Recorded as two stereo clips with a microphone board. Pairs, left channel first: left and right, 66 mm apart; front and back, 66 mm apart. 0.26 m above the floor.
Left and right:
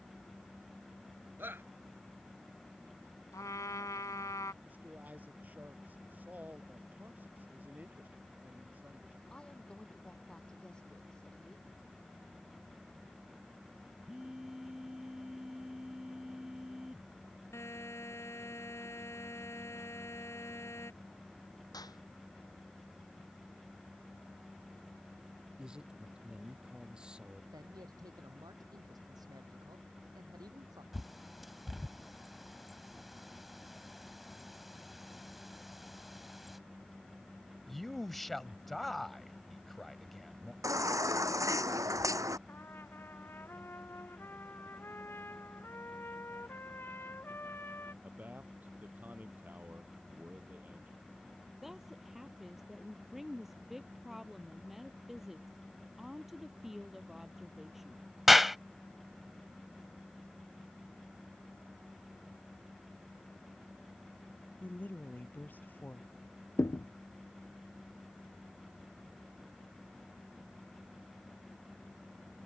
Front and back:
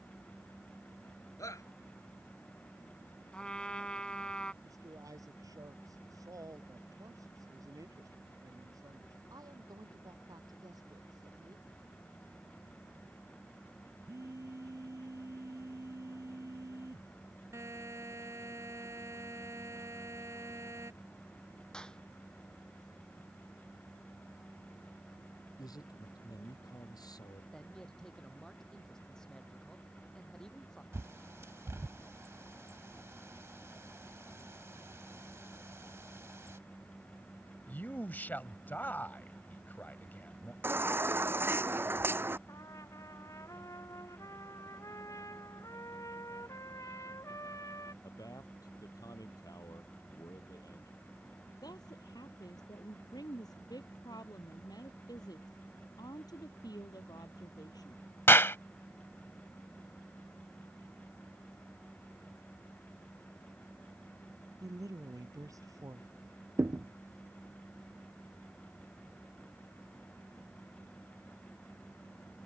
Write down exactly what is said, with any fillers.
Ah. The eyes of sharks saw that Constance was an interesting woman, Sandy. I am going to walk back to Guestwick, Sandy. Is it what many call soul? That he had taken a marked interest in Smagging Hook and had even fucked her. You shall die, he cried again. Abaft the conning tower were the end. Thus it happens that we bring this big problem of metaphysics onto the field of observation. He literally burst forth.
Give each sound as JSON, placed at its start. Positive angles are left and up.
{"t": 1.4, "sound": "a shout", "azimuth_deg": -35}
{"t": 3.3, "sound": "a trumpet", "azimuth_deg": 75}
{"t": 4.6, "sound": "a man speaking", "azimuth_deg": -155}
{"t": 9.3, "sound": "a woman speaking", "azimuth_deg": 170}
{"t": 14.1, "sound": "a phone buzzing", "azimuth_deg": -170}
{"t": 17.5, "sound": "a buzzer", "azimuth_deg": 135}
{"t": 21.7, "sound": "a clap", "azimuth_deg": 80}
{"t": 25.6, "sound": "a man speaking", "azimuth_deg": -10}
{"t": 27.5, "sound": "a man speaking", "azimuth_deg": -80}
{"t": 30.9, "sound": "a bird", "azimuth_deg": -175}
{"t": 37.7, "sound": "a man speaking", "azimuth_deg": 5}
{"t": 40.6, "sound": "a baby crying", "azimuth_deg": -125}
{"t": 42.5, "sound": "a trumpet", "azimuth_deg": 35}
{"t": 48.0, "sound": "a man speaking", "azimuth_deg": -25}
{"t": 51.6, "sound": "a woman speaking", "azimuth_deg": -5}
{"t": 58.3, "sound": "a clap", "azimuth_deg": -5}
{"t": 64.6, "sound": "a woman speaking", "azimuth_deg": 150}
{"t": 66.6, "sound": "a thud", "azimuth_deg": 135}